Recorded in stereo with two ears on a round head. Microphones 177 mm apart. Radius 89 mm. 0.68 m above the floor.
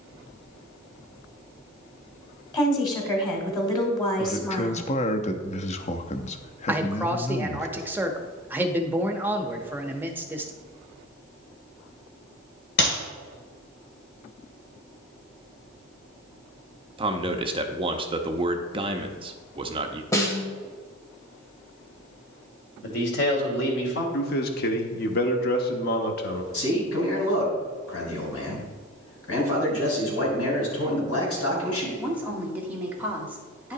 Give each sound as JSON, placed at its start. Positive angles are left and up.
{"t": 2.5, "sound": "a woman speaking", "side_deg": 20, "distance_m": 1.8}
{"t": 4.2, "sound": "a man speaking", "side_deg": 35, "distance_m": 0.7}
{"t": 6.7, "sound": "a man speaking", "side_deg": -10, "distance_m": 0.8}
{"t": 12.8, "sound": "a clap", "side_deg": 60, "distance_m": 2.5}
{"t": 17.0, "sound": "a man speaking", "side_deg": -25, "distance_m": 0.7}
{"t": 20.1, "sound": "a snare drum", "side_deg": 20, "distance_m": 1.7}
{"t": 22.8, "sound": "a man speaking", "side_deg": 55, "distance_m": 2.0}
{"t": 24.1, "sound": "a man speaking", "side_deg": 50, "distance_m": 1.2}
{"t": 26.5, "sound": "a man speaking", "side_deg": 80, "distance_m": 4.0}
{"t": 32.0, "sound": "a woman speaking", "side_deg": -10, "distance_m": 1.9}